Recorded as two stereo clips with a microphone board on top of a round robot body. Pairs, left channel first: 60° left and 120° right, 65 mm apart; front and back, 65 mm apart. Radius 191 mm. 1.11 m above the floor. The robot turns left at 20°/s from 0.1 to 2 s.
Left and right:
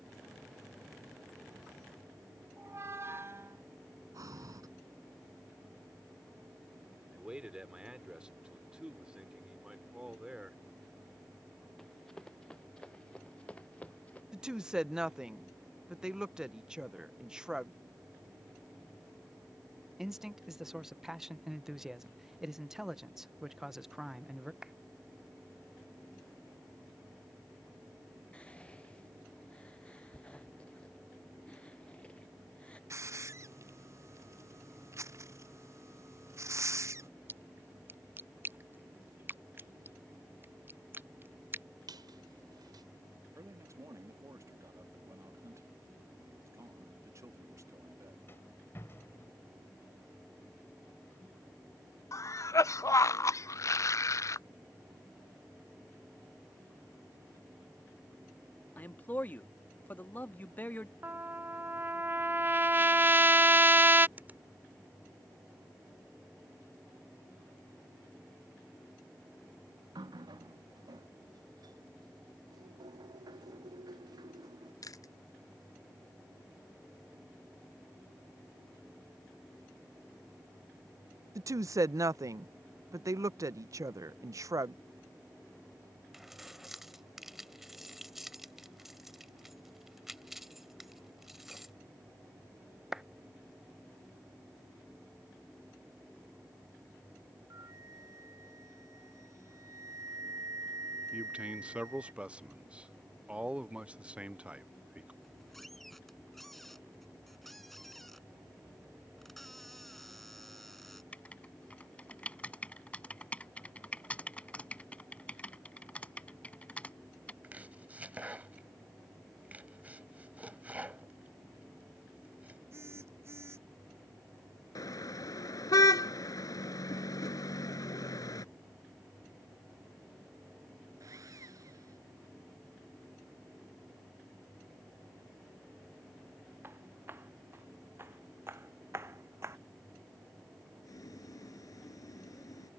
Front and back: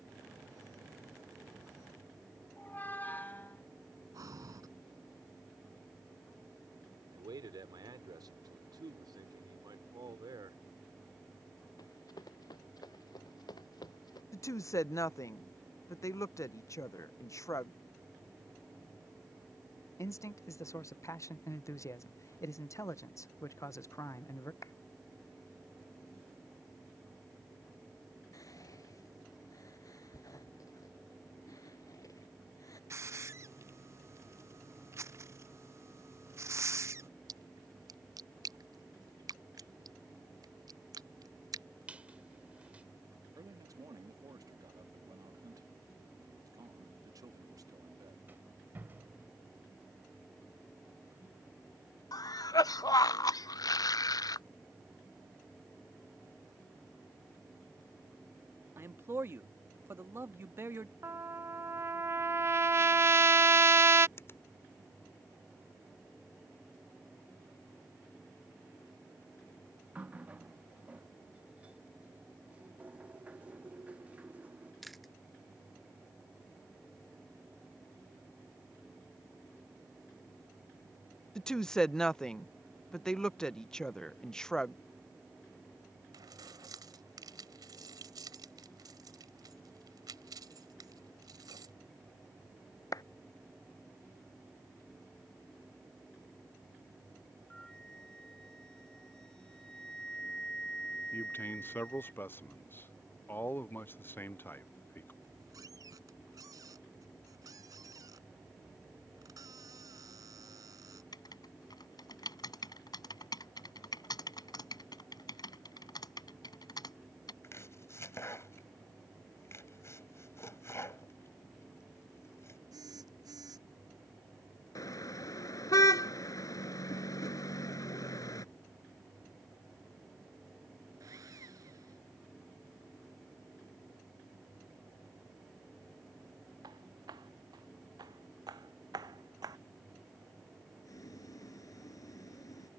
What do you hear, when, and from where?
2.6 s a squeak: 65° right
4.1 s breathing: 150° right
7.1 s a man speaking: 170° left
11.8 s running footsteps: 20° right; by 14.2 s 5° right
14.3 s a woman speaking: 40° right
20.0 s a man speaking: 35° right
24.6 s a clap: 35° right
28.3 s whispering: 5° right
32.9 s a hiss: 145° right
37.3 s a splash: 175° right
41.9 s a squeak: 110° right
43.4 s a man speaking: 155° right
48.3 s a rattle: 115° left
52.1 s a cough: 25° left
58.8 s a man speaking: 125° left
61.0 s a trumpet: 160° right
64.2 s a finger snap: 50° right
70.0 s a running tap: 110° right
74.8 s chewing: 90° left
81.3 s a woman speaking: 80° right
86.1 s keys jangling: 155° left
92.9 s a clap: 35° right
97.5 s a flute: 80° right
101.1 s a man speaking: 50° right
105.2 s a squeak: 150° left
111.1 s writing: 10° right
117.4 s chopping: 50° right
122.7 s a phone buzzing: 165° right
124.8 s a car horn: 35° left
131.0 s sawing: 150° right
136.6 s footsteps: 175° right; by 139.6 s 165° right
140.8 s boiling: 35° left